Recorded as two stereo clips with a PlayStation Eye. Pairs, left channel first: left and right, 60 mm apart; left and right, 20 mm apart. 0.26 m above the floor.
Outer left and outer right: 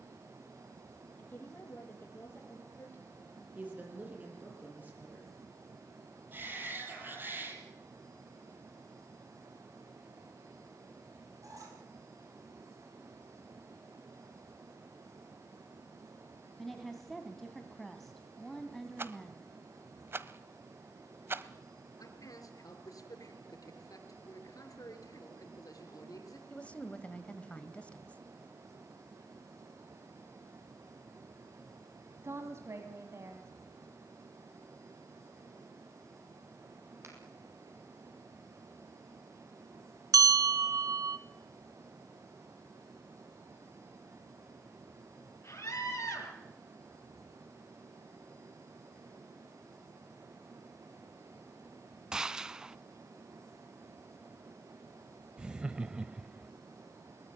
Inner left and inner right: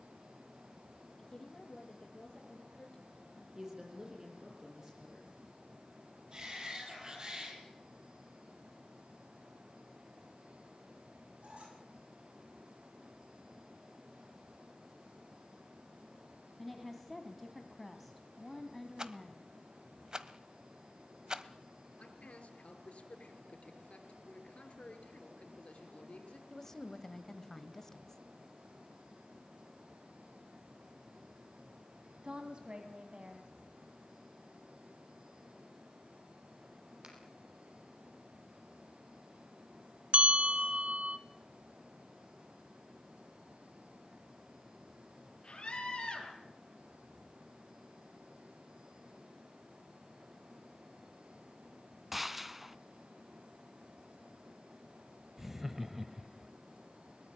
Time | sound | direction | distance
1.2 | a woman speaking | 35° left (ahead or behind) | 8.5 m
3.5 | a woman speaking | 25° right (ahead or behind) | 8.5 m
6.3 | a shout | 35° right (ahead or behind) | 6 m
11.4 | a squeak | 60° right (ahead or behind) | 8.5 m
16.6 | a woman speaking | 5° left (ahead or behind) | 1.7 m
19.0 | a rattle | 40° right (ahead or behind) | 1.2 m
22.0 | a man speaking | 70° left (ahead or behind) | 5 m
26.5 | a woman speaking | 20° left (ahead or behind) | 1.6 m
32.2 | a woman speaking | 45° right (ahead or behind) | 2 m
37.0 | a finger snap | 50° right (ahead or behind) | 7.5 m
40.1 | a bell | 75° right (ahead or behind) | 1.1 m
45.4 | a scream | 40° left (ahead or behind) | 8 m
52.1 | a gunshot | 10° right (ahead or behind) | 0.6 m
55.4 | laughter | 15° right (ahead or behind) | 1.0 m